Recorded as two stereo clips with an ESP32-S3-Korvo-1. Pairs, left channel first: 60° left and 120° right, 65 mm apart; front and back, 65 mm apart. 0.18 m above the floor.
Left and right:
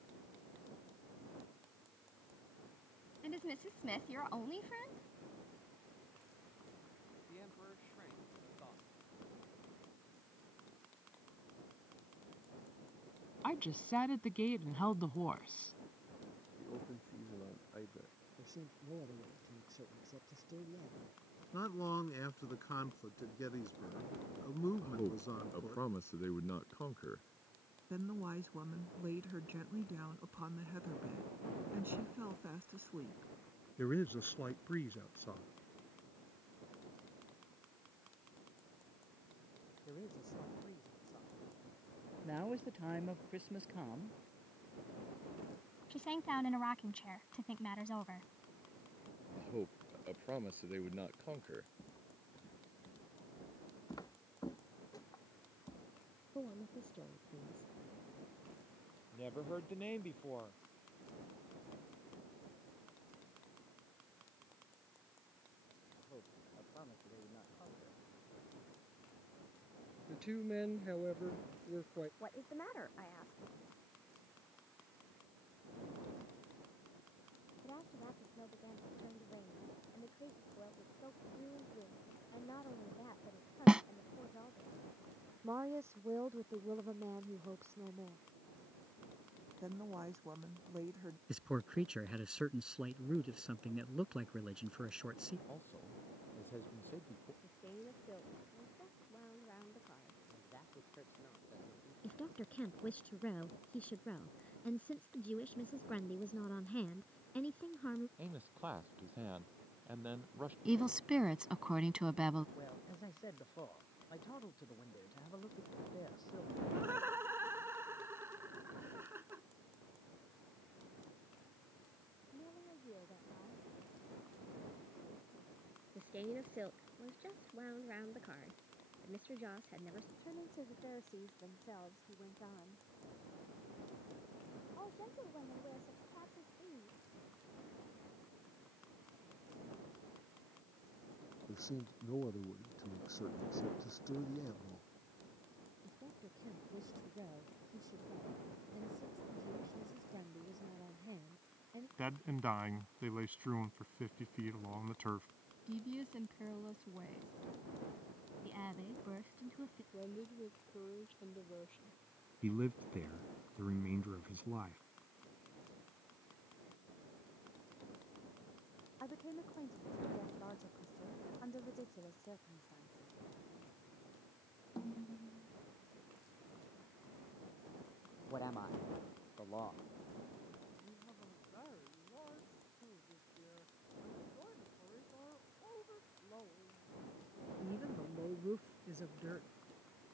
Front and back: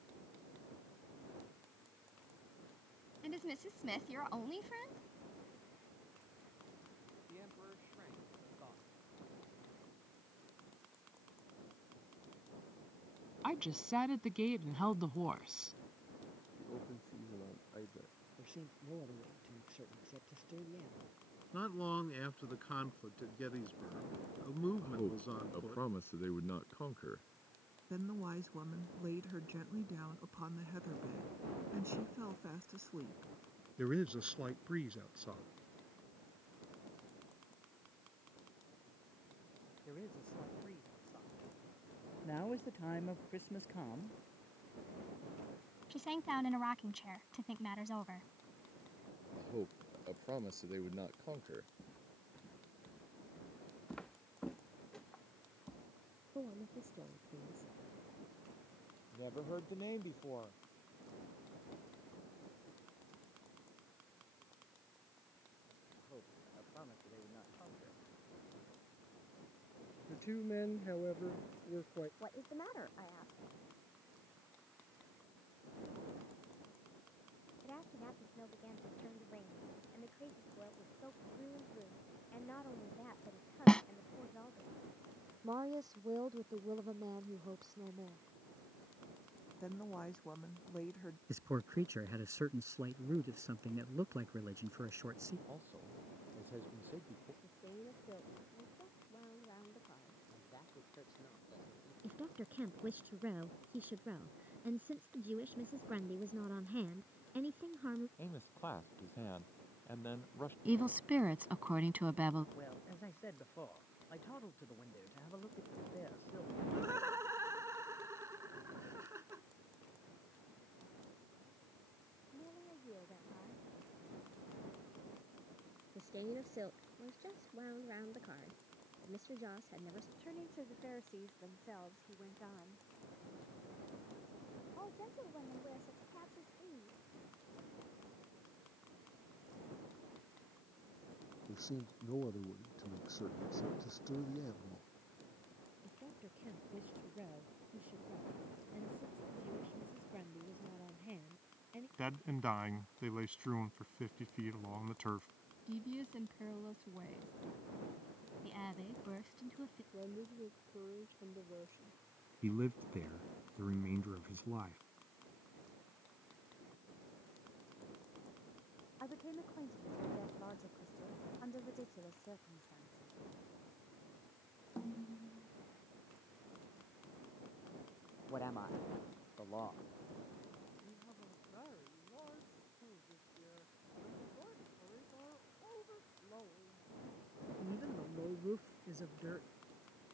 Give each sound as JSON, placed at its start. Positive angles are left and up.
{"t": 3.2, "sound": "a woman speaking", "azimuth_deg": 95}
{"t": 7.3, "sound": "a man speaking", "azimuth_deg": 125}
{"t": 13.4, "sound": "a woman speaking", "azimuth_deg": 110}
{"t": 16.6, "sound": "a man speaking", "azimuth_deg": 5}
{"t": 18.4, "sound": "a man speaking", "azimuth_deg": -105}
{"t": 21.5, "sound": "a man speaking", "azimuth_deg": 60}
{"t": 24.8, "sound": "a man speaking", "azimuth_deg": 35}
{"t": 27.9, "sound": "a woman speaking", "azimuth_deg": -160}
{"t": 33.8, "sound": "a man speaking", "azimuth_deg": 110}
{"t": 39.9, "sound": "a man speaking", "azimuth_deg": 70}
{"t": 42.2, "sound": "a man speaking", "azimuth_deg": -50}
{"t": 45.9, "sound": "a woman speaking", "azimuth_deg": 100}
{"t": 49.4, "sound": "a man speaking", "azimuth_deg": 180}
{"t": 51.8, "sound": "footsteps", "azimuth_deg": 70}
{"t": 56.4, "sound": "a woman speaking", "azimuth_deg": 135}
{"t": 59.1, "sound": "a man speaking", "azimuth_deg": -10}
{"t": 66.0, "sound": "a man speaking", "azimuth_deg": 60}
{"t": 70.1, "sound": "a woman speaking", "azimuth_deg": -40}
{"t": 72.2, "sound": "a woman speaking", "azimuth_deg": 5}
{"t": 77.6, "sound": "a woman speaking", "azimuth_deg": 65}
{"t": 83.7, "sound": "a snare drum", "azimuth_deg": -60}
{"t": 85.4, "sound": "a woman speaking", "azimuth_deg": -165}
{"t": 89.6, "sound": "a woman speaking", "azimuth_deg": -75}
{"t": 91.3, "sound": "a man speaking", "azimuth_deg": 165}
{"t": 95.5, "sound": "a man speaking", "azimuth_deg": 120}
{"t": 97.4, "sound": "a woman speaking", "azimuth_deg": 0}
{"t": 100.3, "sound": "a man speaking", "azimuth_deg": 5}
{"t": 102.0, "sound": "a woman speaking", "azimuth_deg": 125}
{"t": 108.2, "sound": "a man speaking", "azimuth_deg": -55}
{"t": 110.7, "sound": "a woman speaking", "azimuth_deg": -175}
{"t": 112.5, "sound": "a man speaking", "azimuth_deg": 55}
{"t": 116.7, "sound": "laughter", "azimuth_deg": -160}
{"t": 122.3, "sound": "a woman speaking", "azimuth_deg": 55}
{"t": 126.0, "sound": "a woman speaking", "azimuth_deg": 180}
{"t": 130.2, "sound": "a woman speaking", "azimuth_deg": 80}
{"t": 134.8, "sound": "a woman speaking", "azimuth_deg": 40}
{"t": 141.5, "sound": "a man speaking", "azimuth_deg": 25}
{"t": 145.8, "sound": "a woman speaking", "azimuth_deg": -120}
{"t": 152.0, "sound": "a man speaking", "azimuth_deg": -135}
{"t": 155.7, "sound": "a woman speaking", "azimuth_deg": -155}
{"t": 158.4, "sound": "a woman speaking", "azimuth_deg": -105}
{"t": 159.9, "sound": "a woman speaking", "azimuth_deg": 135}
{"t": 162.4, "sound": "a man speaking", "azimuth_deg": -160}
{"t": 169.0, "sound": "a woman speaking", "azimuth_deg": 35}
{"t": 174.8, "sound": "a snare drum", "azimuth_deg": 60}
{"t": 178.3, "sound": "a man speaking", "azimuth_deg": 40}
{"t": 180.8, "sound": "a woman speaking", "azimuth_deg": 25}
{"t": 187.6, "sound": "a woman speaking", "azimuth_deg": -155}